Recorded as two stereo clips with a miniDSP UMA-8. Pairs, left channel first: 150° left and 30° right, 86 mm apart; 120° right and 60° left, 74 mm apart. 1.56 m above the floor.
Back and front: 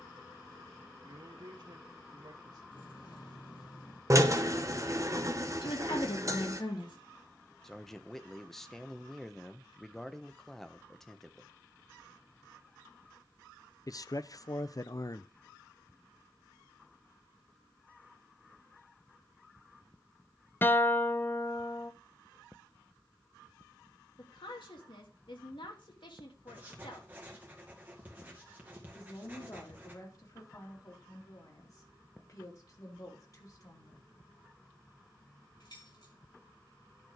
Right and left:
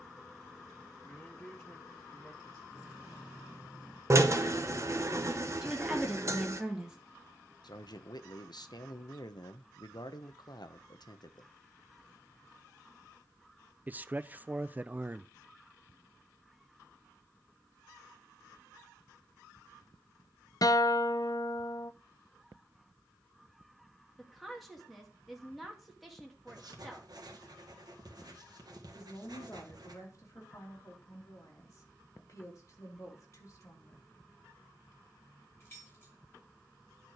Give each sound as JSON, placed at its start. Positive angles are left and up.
{"t": 1.0, "sound": "a man speaking", "azimuth_deg": -45, "distance_m": 1.4}
{"t": 2.7, "sound": "keys jangling", "azimuth_deg": 135, "distance_m": 2.0}
{"t": 4.1, "sound": "a drill", "azimuth_deg": 15, "distance_m": 0.9}
{"t": 5.6, "sound": "a woman speaking", "azimuth_deg": 140, "distance_m": 2.5}
{"t": 7.6, "sound": "a man speaking", "azimuth_deg": -125, "distance_m": 0.9}
{"t": 13.9, "sound": "a man speaking", "azimuth_deg": 120, "distance_m": 0.5}
{"t": 20.6, "sound": "a guitar", "azimuth_deg": -145, "distance_m": 0.7}
{"t": 24.2, "sound": "a woman speaking", "azimuth_deg": 150, "distance_m": 2.5}
{"t": 26.5, "sound": "writing", "azimuth_deg": 40, "distance_m": 1.9}
{"t": 28.9, "sound": "a woman speaking", "azimuth_deg": -165, "distance_m": 3.0}
{"t": 35.6, "sound": "keys jangling", "azimuth_deg": 180, "distance_m": 6.0}